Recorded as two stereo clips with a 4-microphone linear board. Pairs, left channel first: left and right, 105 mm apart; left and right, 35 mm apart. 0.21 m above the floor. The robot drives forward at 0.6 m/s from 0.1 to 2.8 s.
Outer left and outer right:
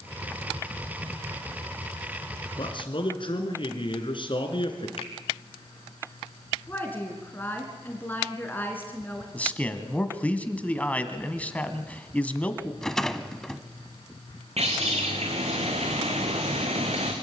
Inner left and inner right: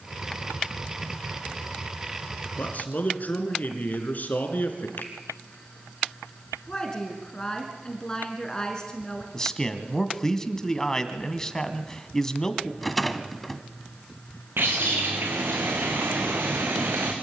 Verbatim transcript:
Was Mother Germany diğeri Soviet picture? Why do you cry and blind your eyes to know it? The skin, more pleasing to the eye than any satin, is milk.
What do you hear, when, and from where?
2.6 s a man speaking: 55° left (ahead or behind), 3 m
5.0 s a finger snap: 65° left (ahead or behind), 2.5 m
6.7 s a woman speaking: 20° left (ahead or behind), 2.5 m
9.3 s a man speaking: 15° left (ahead or behind), 1.5 m
12.8 s a rattle: 5° left (ahead or behind), 0.9 m
14.6 s a bird: 85° right, 3.5 m